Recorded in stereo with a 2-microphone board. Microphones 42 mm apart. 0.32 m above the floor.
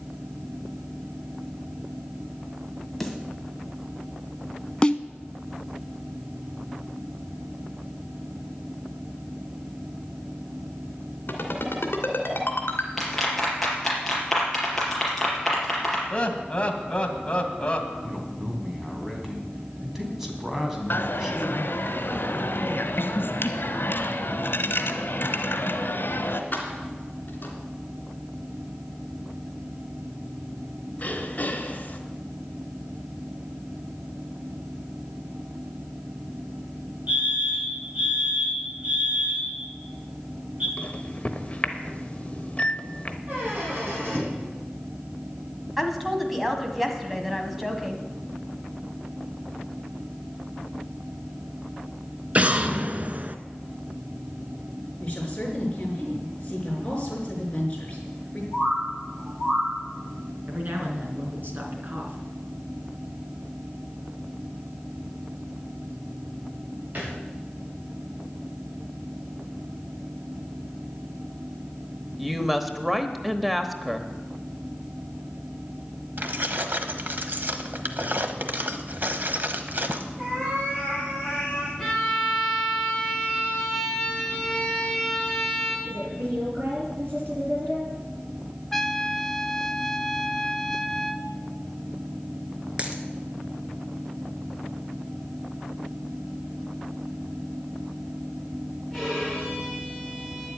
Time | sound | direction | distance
3.0 | a snare drum | 5° left (ahead or behind) | 1.9 m
4.8 | a snare drum | 25° left (ahead or behind) | 0.5 m
11.3 | a ringtone | 60° left (ahead or behind) | 2.5 m
13.0 | a clap | 5° left (ahead or behind) | 5 m
16.1 | laughter | 25° left (ahead or behind) | 2 m
18.0 | a man speaking | 10° right (ahead or behind) | 3 m
20.9 | a dropped coin | 65° left (ahead or behind) | 1.2 m
26.5 | keys jangling | 50° left (ahead or behind) | 3 m
31.0 | throat clearing | 40° left (ahead or behind) | 1.5 m
37.1 | a fire alarm | 35° right (ahead or behind) | 3 m
40.8 | a microwave | 35° left (ahead or behind) | 0.9 m
43.3 | a squeak | 35° right (ahead or behind) | 7.5 m
45.8 | a woman speaking | 5° right (ahead or behind) | 2 m
52.4 | an explosion | 40° right (ahead or behind) | 0.7 m
55.0 | a woman speaking | 30° left (ahead or behind) | 4.5 m
58.5 | a bird | 40° right (ahead or behind) | 6.5 m
60.5 | a man speaking | 55° right (ahead or behind) | 3 m
66.9 | a thud | 40° right (ahead or behind) | 6 m
72.2 | a woman speaking | 5° right (ahead or behind) | 1.0 m
76.2 | keys jangling | 55° right (ahead or behind) | 1.0 m
80.2 | a cat meowing | 20° right (ahead or behind) | 5 m
81.8 | a violin | centre (ahead or behind) | 5 m
85.9 | a woman speaking | 60° right (ahead or behind) | 6 m
88.7 | a trumpet | 10° left (ahead or behind) | 0.6 m
92.8 | a dropped coin | 30° right (ahead or behind) | 1.4 m
98.9 | a violin | 5° right (ahead or behind) | 6.5 m